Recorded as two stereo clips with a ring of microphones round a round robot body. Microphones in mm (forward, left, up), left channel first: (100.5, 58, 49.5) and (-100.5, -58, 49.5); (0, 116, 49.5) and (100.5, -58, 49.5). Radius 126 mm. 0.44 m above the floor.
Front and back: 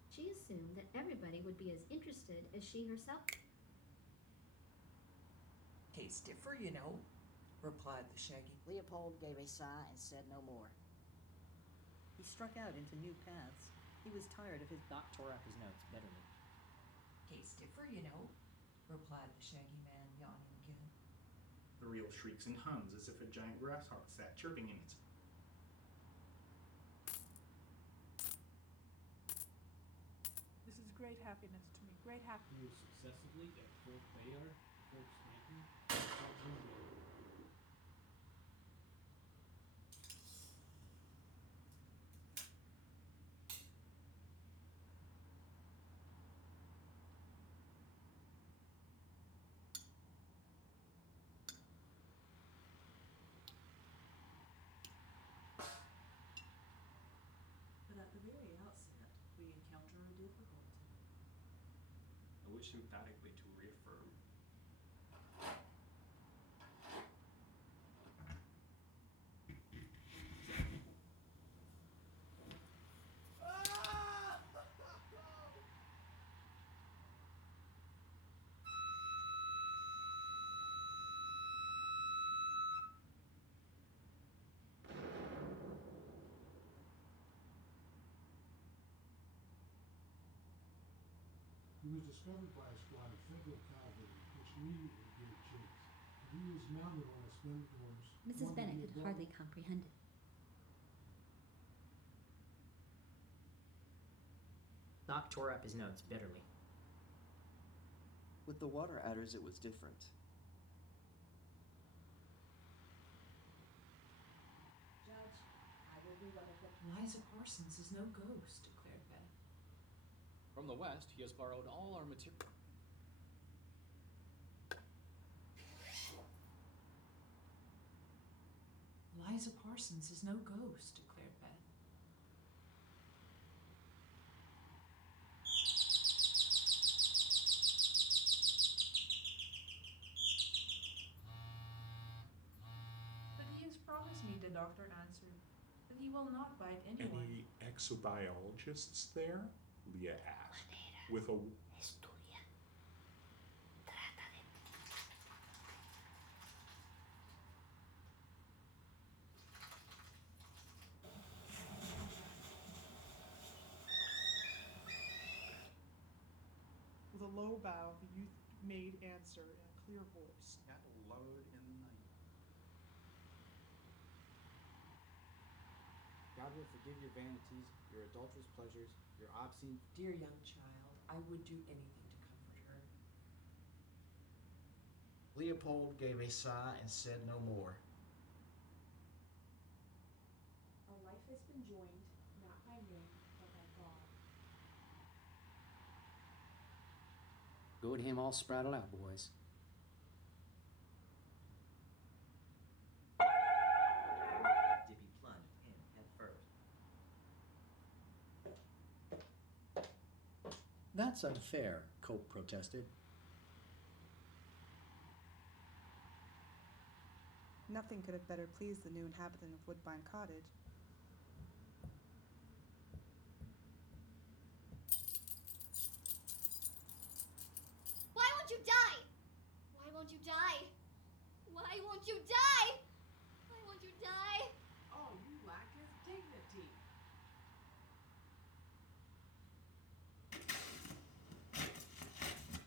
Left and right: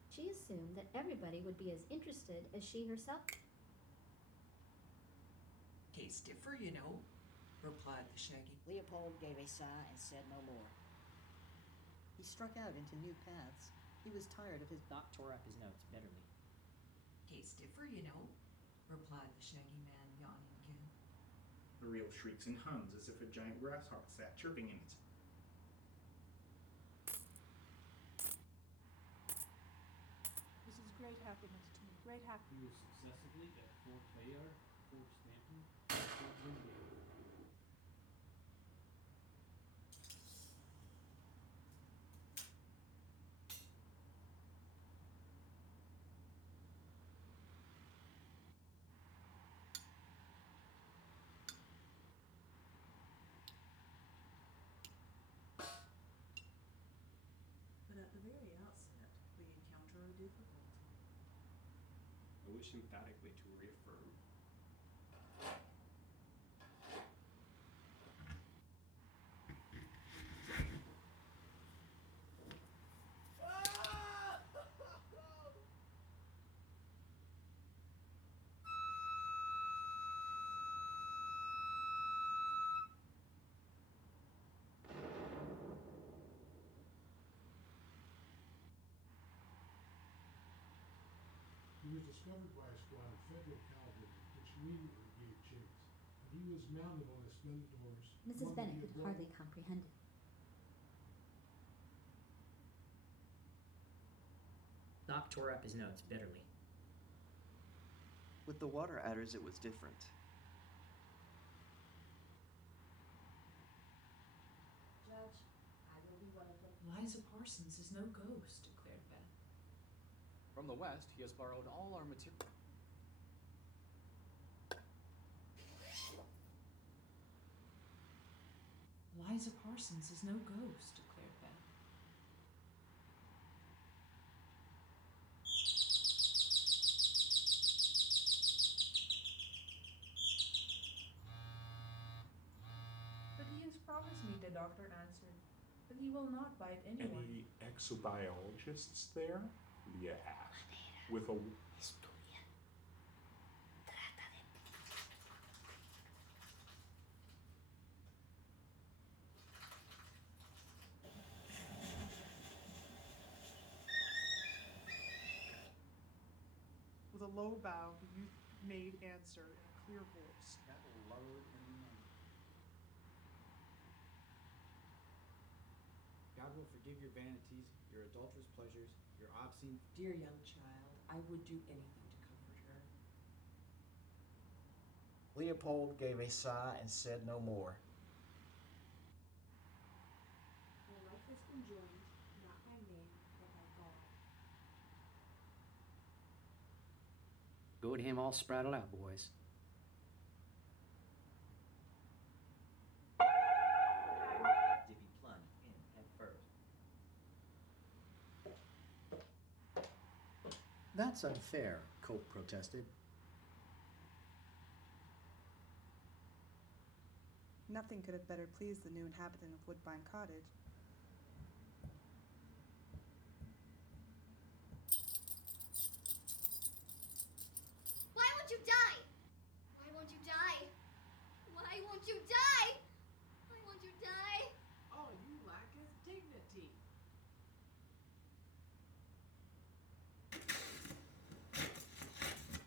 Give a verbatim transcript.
She assumed that everybody would be as interested as she herself. Case differ, you know, replied the Shaggy. Leopold gave a sigh and said no more. He struck out into new paths. He was tired of his... Doc tore up his notes bitterly. Case differ, you know, replied the Shaggy Man, yawning again. The reel shrieks and hums as if a giant grasshopper sat chirping in it. This is great happiness to me, great happiness. You successively get full payer, full spanking, But at the very outset, we encounter a difficulty. I wish emphatically to reaffirm. He was discovered by a squad of federal cavalry, which immediately gave chase. He was mounted on a splendid horse. Missus Bennet could hardly comprehend it. Doc tore up his notes bitterly. With the water adders, it was different. Judge, I will be one of them. Liza Parsons is no ghost, declared Beth. From the West, he has borrowed all our material. Liza Parsons is no ghost, declared Beth. But he has promised me, the doctor answered, that he will not bite anyone. Any exobiologists there? Leah asked, with a... With a low bow, the youth made answer in a clear voice. That low in the God will forgive your vanities, your adulterous pleasures, your obscene... Dear young child, I would do anything to comfort her. Leopold gave a sigh and said no more. Our life has been joined, not by name, but by God. Go to him all sprouted out, boys. Dippy plunged in head first. That's unfair, Cope protested. Nothing could have better pleased the new inhabitant of Woodbine Cottage. Why won't you die? Why won't you die? Why won't you die? Why won't you die? All you lack is dignity.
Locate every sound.
0.1 s a woman speaking: 65° left, 1.5 m
3.3 s a finger snap: 130° right, 0.7 m
5.9 s a woman speaking: 130° left, 1.6 m
8.7 s a man speaking: 95° left, 0.8 m
12.2 s a man speaking: 90° left, 0.9 m
14.9 s a man speaking: 100° right, 0.8 m
17.3 s a woman speaking: 125° left, 2.5 m
21.8 s a man speaking: 175° left, 4.5 m
27.1 s a dropped coin: 20° left, 0.5 m
30.7 s a woman speaking: 90° right, 0.8 m
32.5 s a man speaking: straight behind, 7 m
35.9 s a gunshot: 115° right, 1.7 m
39.9 s tape being pulled: 165° left, 6 m
43.5 s cutlery clinking: 155° right, 2.5 m
49.7 s a bell: 80° right, 1.0 m
55.6 s a snare drum: 130° left, 3 m
57.9 s a woman speaking: 165° left, 6.5 m
62.4 s a man speaking: 175° left, 3 m
65.1 s a rattle: 145° left, 5.5 m
68.2 s a cupboard door: 105° left, 2 m
69.5 s a crack: 95° left, 1.6 m
73.4 s crying: 150° left, 7.5 m
78.6 s a flute: 160° left, 7.5 m
84.8 s an explosion: 145° right, 1.9 m
91.8 s a man speaking: 150° left, 4 m
98.2 s a woman speaking: 170° right, 0.9 m
105.1 s a man speaking: 80° right, 1.9 m
108.5 s a man speaking: 40° left, 0.8 m
115.0 s a woman speaking: 150° left, 6.5 m
116.8 s a woman speaking: 140° left, 5 m
120.6 s a man speaking: 175° left, 1.0 m
122.4 s chopping: 55° left, 1.0 m
125.6 s a zipper: 165° left, 7 m
129.1 s a woman speaking: straight behind, 3 m
135.4 s a doorbell: straight behind, 2.5 m
141.2 s a phone buzzing: 100° left, 2.5 m
143.4 s a woman speaking: 160° right, 2.5 m
147.0 s a man speaking: 160° right, 1.4 m
150.5 s whispering: 125° left, 1.7 m
154.5 s crumpling: 155° left, 8 m
161.0 s a bird: 175° right, 4.5 m
167.1 s a woman speaking: 155° right, 1.2 m
170.7 s a man speaking: 135° right, 2.0 m
176.4 s a man speaking: 90° right, 1.2 m
179.9 s a woman speaking: straight behind, 3.5 m
185.3 s a man speaking: 45° left, 1.3 m
190.9 s a woman speaking: 155° left, 6.5 m
197.8 s a man speaking: 10° left, 0.8 m
203.2 s a fire alarm: 85° left, 3 m
204.9 s a man speaking: straight behind, 3 m
208.4 s footsteps: 165° left, 1.9 m; by 211.5 s 75° left, 1.1 m
210.9 s a man speaking: 110° right, 0.9 m
217.7 s a woman speaking: 100° right, 0.7 m
220.7 s tapping: 100° left, 2.5 m
224.9 s keys jangling: 50° left, 1.0 m
228.2 s a shout: 150° left, 1.5 m
234.9 s a woman speaking: 140° left, 5 m
240.3 s scissors: 90° left, 1.9 m